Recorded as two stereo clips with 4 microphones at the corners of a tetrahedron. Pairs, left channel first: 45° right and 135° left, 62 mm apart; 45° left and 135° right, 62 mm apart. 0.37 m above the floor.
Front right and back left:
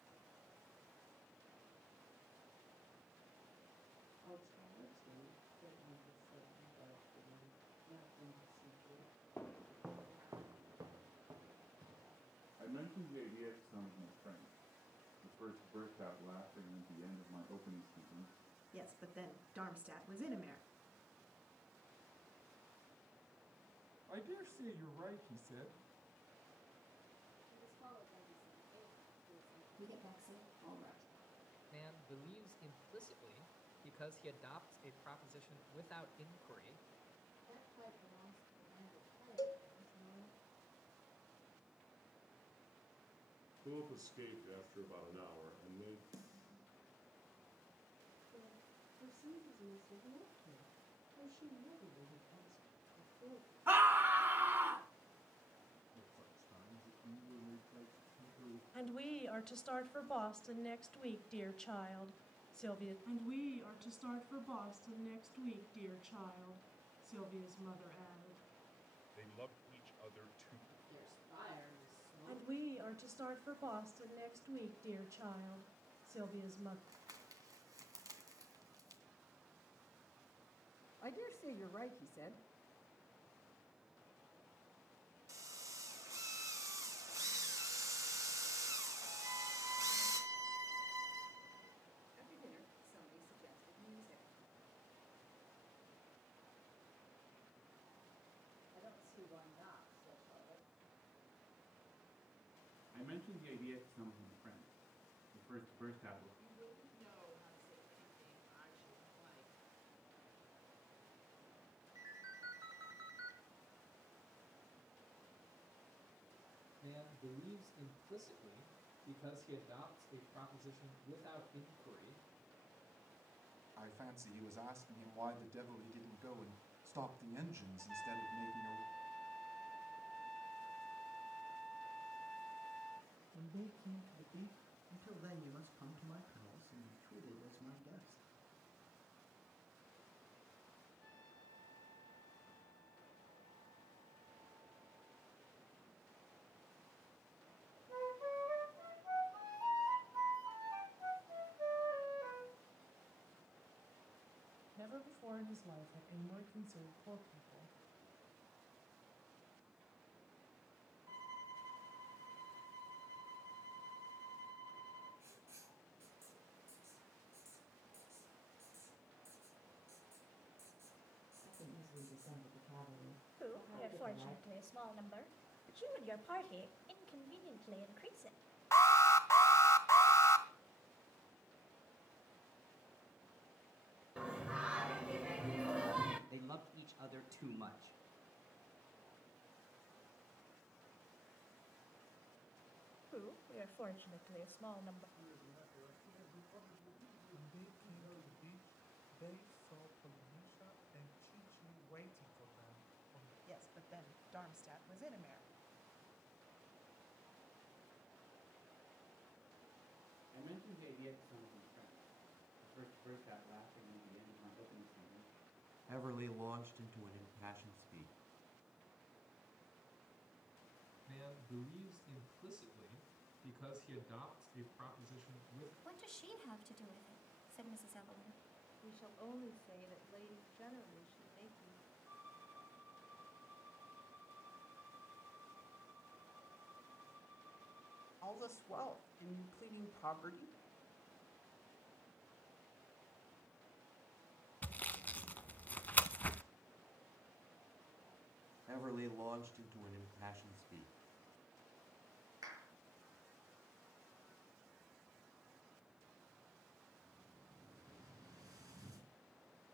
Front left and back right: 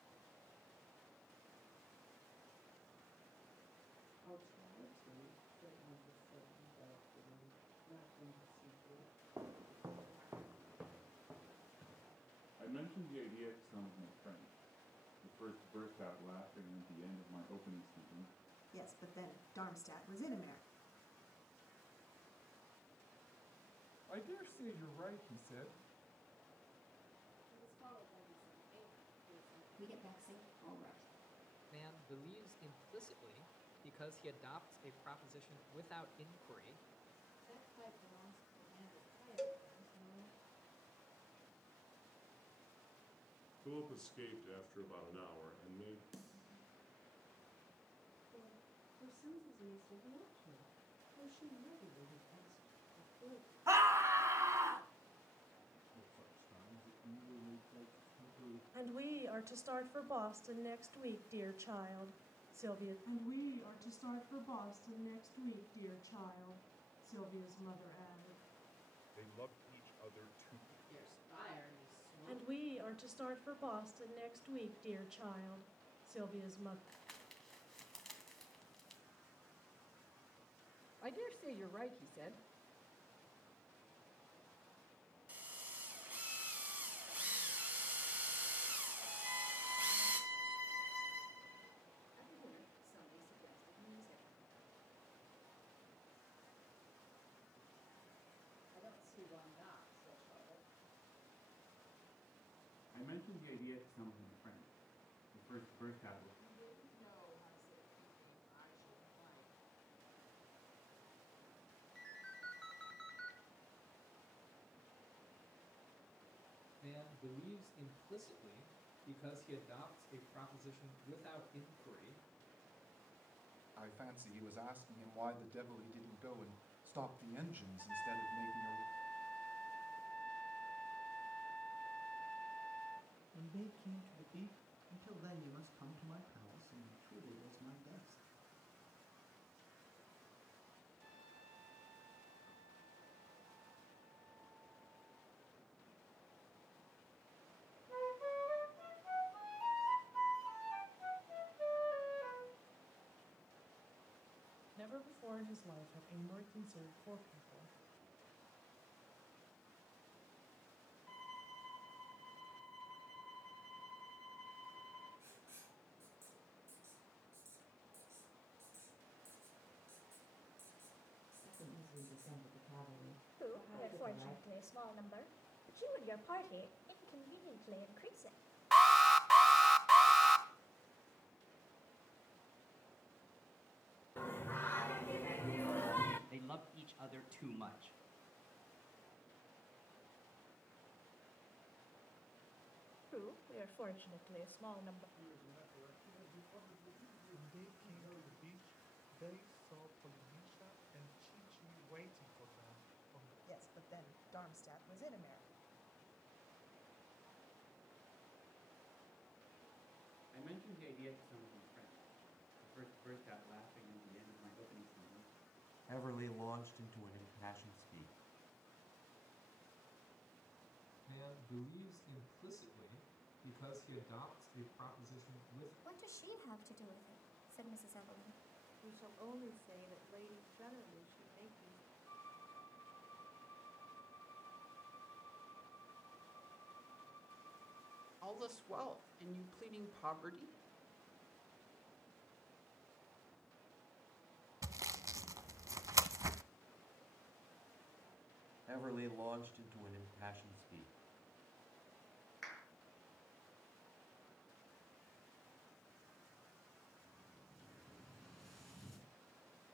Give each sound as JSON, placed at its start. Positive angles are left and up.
{"t": 4.2, "sound": "a woman speaking", "azimuth_deg": 160, "distance_m": 7.5}
{"t": 9.4, "sound": "footsteps", "azimuth_deg": -105, "distance_m": 1.1}
{"t": 12.6, "sound": "a man speaking", "azimuth_deg": 145, "distance_m": 10.0}
{"t": 18.7, "sound": "a woman speaking", "azimuth_deg": 70, "distance_m": 3.5}
{"t": 24.1, "sound": "a man speaking", "azimuth_deg": 100, "distance_m": 2.5}
{"t": 27.5, "sound": "a woman speaking", "azimuth_deg": 155, "distance_m": 9.0}
{"t": 29.7, "sound": "a woman speaking", "azimuth_deg": 150, "distance_m": 10.0}
{"t": 31.7, "sound": "a man speaking", "azimuth_deg": -5, "distance_m": 1.3}
{"t": 37.5, "sound": "a woman speaking", "azimuth_deg": 135, "distance_m": 9.5}
{"t": 39.4, "sound": "a cowbell", "azimuth_deg": -45, "distance_m": 1.7}
{"t": 43.6, "sound": "a man speaking", "azimuth_deg": 125, "distance_m": 4.5}
{"t": 46.1, "sound": "a snare drum", "azimuth_deg": 135, "distance_m": 3.5}
{"t": 48.3, "sound": "a woman speaking", "azimuth_deg": 130, "distance_m": 7.0}
{"t": 53.7, "sound": "a scream", "azimuth_deg": -170, "distance_m": 2.5}
{"t": 55.9, "sound": "a man speaking", "azimuth_deg": 175, "distance_m": 8.5}
{"t": 58.7, "sound": "a woman speaking", "azimuth_deg": -120, "distance_m": 1.7}
{"t": 63.0, "sound": "a woman speaking", "azimuth_deg": 50, "distance_m": 4.0}
{"t": 69.2, "sound": "a man speaking", "azimuth_deg": 35, "distance_m": 1.4}
{"t": 70.7, "sound": "a woman speaking", "azimuth_deg": 125, "distance_m": 6.5}
{"t": 72.3, "sound": "a woman speaking", "azimuth_deg": 145, "distance_m": 2.0}
{"t": 76.9, "sound": "crumpling", "azimuth_deg": 125, "distance_m": 2.5}
{"t": 81.0, "sound": "a man speaking", "azimuth_deg": -25, "distance_m": 1.8}
{"t": 85.3, "sound": "a drill", "azimuth_deg": 165, "distance_m": 3.0}
{"t": 89.2, "sound": "a violin", "azimuth_deg": 160, "distance_m": 9.0}
{"t": 92.2, "sound": "a woman speaking", "azimuth_deg": 75, "distance_m": 6.5}
{"t": 98.7, "sound": "a woman speaking", "azimuth_deg": 135, "distance_m": 9.0}
{"t": 102.9, "sound": "a man speaking", "azimuth_deg": 85, "distance_m": 4.5}
{"t": 106.4, "sound": "a woman speaking", "azimuth_deg": 60, "distance_m": 4.0}
{"t": 112.0, "sound": "a ringtone", "azimuth_deg": 120, "distance_m": 3.0}
{"t": 116.8, "sound": "a man speaking", "azimuth_deg": 130, "distance_m": 6.0}
{"t": 123.8, "sound": "a man speaking", "azimuth_deg": 170, "distance_m": 2.5}
{"t": 127.8, "sound": "a trumpet", "azimuth_deg": 25, "distance_m": 1.0}
{"t": 133.3, "sound": "a man speaking", "azimuth_deg": 145, "distance_m": 10.0}
{"t": 134.9, "sound": "a man speaking", "azimuth_deg": -175, "distance_m": 3.5}
{"t": 141.0, "sound": "a trumpet", "azimuth_deg": 145, "distance_m": 6.0}
{"t": 147.9, "sound": "a flute", "azimuth_deg": 140, "distance_m": 9.5}
{"t": 154.8, "sound": "a woman speaking", "azimuth_deg": 150, "distance_m": 2.0}
{"t": 161.1, "sound": "a violin", "azimuth_deg": 130, "distance_m": 7.0}
{"t": 165.2, "sound": "writing", "azimuth_deg": 180, "distance_m": 7.0}
{"t": 171.4, "sound": "a woman speaking", "azimuth_deg": 110, "distance_m": 7.0}
{"t": 173.4, "sound": "a woman speaking", "azimuth_deg": 35, "distance_m": 1.5}
{"t": 178.7, "sound": "an alarm", "azimuth_deg": -45, "distance_m": 1.8}
{"t": 184.2, "sound": "singing", "azimuth_deg": 70, "distance_m": 1.7}
{"t": 186.3, "sound": "a man speaking", "azimuth_deg": 155, "distance_m": 3.0}
{"t": 193.1, "sound": "a woman speaking", "azimuth_deg": -5, "distance_m": 1.4}
{"t": 195.2, "sound": "a man speaking", "azimuth_deg": 150, "distance_m": 9.0}
{"t": 197.3, "sound": "a man speaking", "azimuth_deg": -65, "distance_m": 1.7}
{"t": 203.5, "sound": "a woman speaking", "azimuth_deg": 55, "distance_m": 1.6}
{"t": 210.3, "sound": "a man speaking", "azimuth_deg": 140, "distance_m": 6.5}
{"t": 215.9, "sound": "a man speaking", "azimuth_deg": 85, "distance_m": 2.5}
{"t": 221.1, "sound": "a man speaking", "azimuth_deg": 60, "distance_m": 4.5}
{"t": 225.8, "sound": "a woman speaking", "azimuth_deg": 35, "distance_m": 2.0}
{"t": 228.8, "sound": "a woman speaking", "azimuth_deg": -105, "distance_m": 1.8}
{"t": 232.1, "sound": "a violin", "azimuth_deg": 90, "distance_m": 3.0}
{"t": 238.2, "sound": "a woman speaking", "azimuth_deg": -55, "distance_m": 1.6}
{"t": 244.6, "sound": "sawing", "azimuth_deg": -110, "distance_m": 0.7}
{"t": 248.7, "sound": "a man speaking", "azimuth_deg": 175, "distance_m": 3.0}
{"t": 252.4, "sound": "a clap", "azimuth_deg": 130, "distance_m": 6.5}
{"t": 257.1, "sound": "an explosion", "azimuth_deg": 130, "distance_m": 4.5}